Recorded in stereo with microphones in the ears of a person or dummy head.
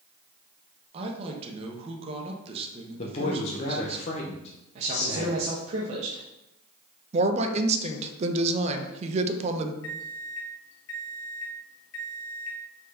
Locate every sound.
0.9 s a woman speaking: 35° right (ahead or behind), 1.2 m
3.0 s a man speaking: 35° left (ahead or behind), 0.8 m
4.8 s a man speaking: 40° right (ahead or behind), 1.2 m
7.1 s a woman speaking: 40° right (ahead or behind), 0.8 m
9.8 s a microwave: 80° left, 1.0 m